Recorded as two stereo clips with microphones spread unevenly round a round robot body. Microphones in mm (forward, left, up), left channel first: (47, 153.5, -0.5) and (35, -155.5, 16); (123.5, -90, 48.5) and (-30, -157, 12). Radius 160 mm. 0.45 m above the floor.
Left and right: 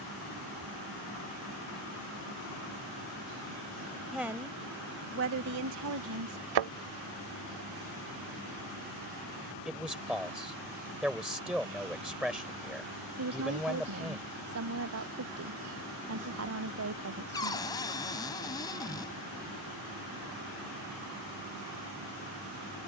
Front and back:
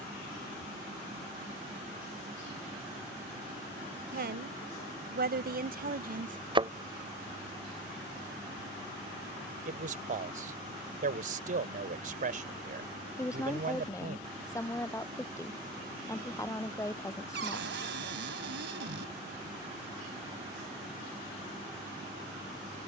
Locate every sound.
4.1 s a woman speaking: straight behind; by 6.5 s 120° right
6.5 s a thud: 95° right
9.7 s a man speaking: straight behind
13.2 s a woman speaking: 50° right
17.3 s a cupboard door: 165° left